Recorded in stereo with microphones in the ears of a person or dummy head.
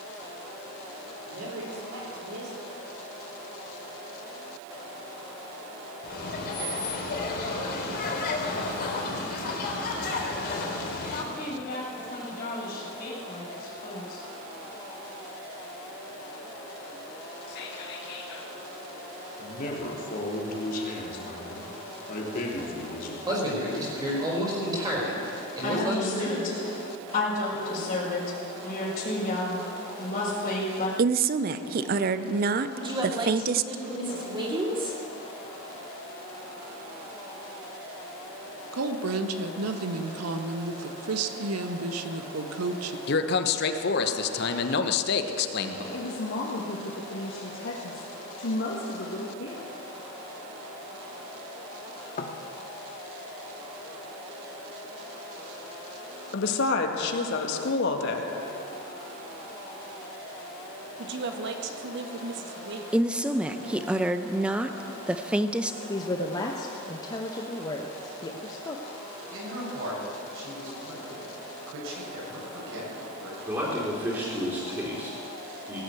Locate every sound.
1.3 s a woman speaking: 80° right, 4.5 m
6.0 s laughter: 60° left (ahead or behind), 3.5 m
11.3 s a woman speaking: 55° left (ahead or behind), 5.5 m
17.5 s whispering: 60° left (ahead or behind), 1.4 m
19.4 s a man speaking: 50° left (ahead or behind), 3.5 m
23.3 s a man speaking: 15° right (ahead or behind), 4.5 m
25.6 s a woman speaking: 45° left (ahead or behind), 5.5 m
31.0 s a woman speaking: 45° right (ahead or behind), 0.6 m
32.8 s a woman speaking: 30° right (ahead or behind), 2.5 m
38.7 s a woman speaking: 75° right (ahead or behind), 1.3 m
43.1 s a man speaking: 60° left (ahead or behind), 1.2 m
45.9 s a woman speaking: 70° left (ahead or behind), 1.8 m
52.2 s knocking: 50° left (ahead or behind), 1.1 m
56.3 s a woman speaking: 70° left (ahead or behind), 1.7 m
61.0 s a woman speaking: 65° right (ahead or behind), 1.7 m
62.9 s a woman speaking: centre (ahead or behind), 0.6 m
65.9 s a woman speaking: 25° left (ahead or behind), 0.9 m
69.3 s a man speaking: 75° right (ahead or behind), 7 m
73.5 s a man speaking: 20° right (ahead or behind), 3 m